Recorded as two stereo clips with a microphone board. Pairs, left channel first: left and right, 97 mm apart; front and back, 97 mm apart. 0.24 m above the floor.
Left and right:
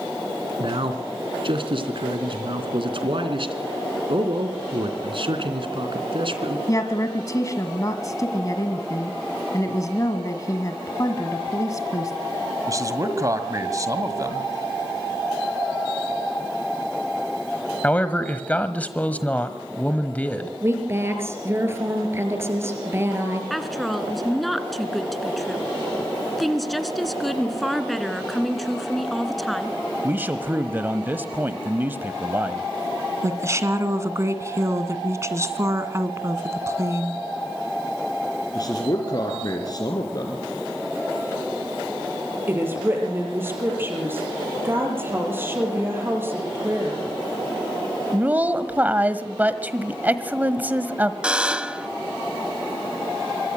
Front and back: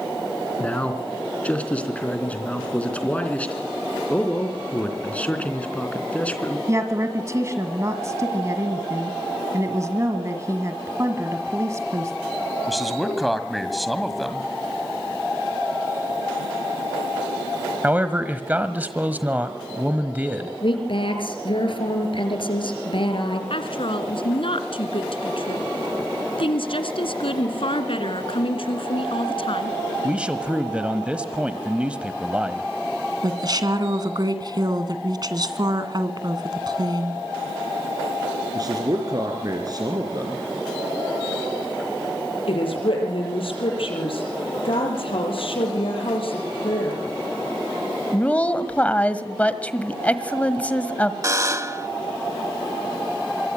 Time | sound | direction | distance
0.6 | a man speaking | 75° right | 3 m
6.7 | a woman speaking | 130° left | 1.4 m
12.7 | a man speaking | 90° right | 1.9 m
17.8 | a man speaking | 140° left | 1.1 m
20.6 | a woman speaking | 25° right | 3.5 m
23.5 | a woman speaking | straight ahead | 2.5 m
30.0 | a man speaking | 120° right | 1.0 m
33.2 | a woman speaking | 145° right | 2 m
38.5 | a man speaking | 135° left | 3 m
42.5 | a woman speaking | 25° right | 7 m
48.1 | a woman speaking | 50° right | 1.3 m
51.2 | a buzzer | 160° right | 0.8 m